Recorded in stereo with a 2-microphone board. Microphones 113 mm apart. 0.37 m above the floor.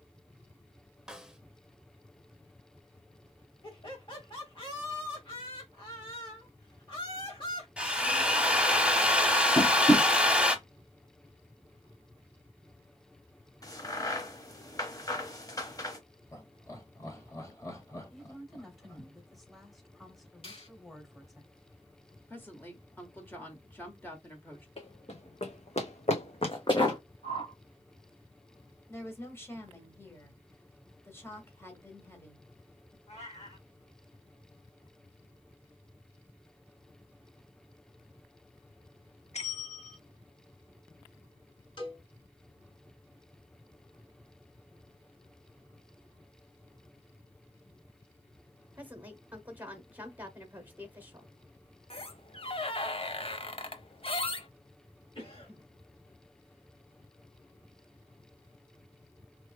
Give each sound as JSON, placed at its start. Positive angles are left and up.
{"t": 1.1, "sound": "a snare drum", "side_deg": -5, "distance_m": 0.5}
{"t": 3.6, "sound": "laughter", "side_deg": 50, "distance_m": 1.6}
{"t": 7.8, "sound": "a drill", "side_deg": -10, "distance_m": 0.9}
{"t": 9.6, "sound": "tapping", "side_deg": 35, "distance_m": 2.0}
{"t": 13.6, "sound": "a crack", "side_deg": 35, "distance_m": 1.0}
{"t": 16.3, "sound": "laughter", "side_deg": 30, "distance_m": 1.6}
{"t": 18.1, "sound": "a woman speaking", "side_deg": 0, "distance_m": 1.9}
{"t": 20.4, "sound": "a finger snap", "side_deg": 50, "distance_m": 2.5}
{"t": 22.3, "sound": "a woman speaking", "side_deg": 20, "distance_m": 1.3}
{"t": 24.8, "sound": "running footsteps", "side_deg": 55, "distance_m": 1.6}
{"t": 27.2, "sound": "a whoosh", "side_deg": 50, "distance_m": 2.5}
{"t": 28.9, "sound": "a woman speaking", "side_deg": 20, "distance_m": 1.4}
{"t": 33.1, "sound": "a cat meowing", "side_deg": 85, "distance_m": 2.0}
{"t": 39.3, "sound": "a bell", "side_deg": 75, "distance_m": 0.6}
{"t": 41.8, "sound": "a cowbell", "side_deg": 45, "distance_m": 3.0}
{"t": 48.8, "sound": "a woman speaking", "side_deg": -15, "distance_m": 1.0}
{"t": 51.9, "sound": "a squeak", "side_deg": 55, "distance_m": 0.6}
{"t": 55.1, "sound": "a cough", "side_deg": 45, "distance_m": 2.0}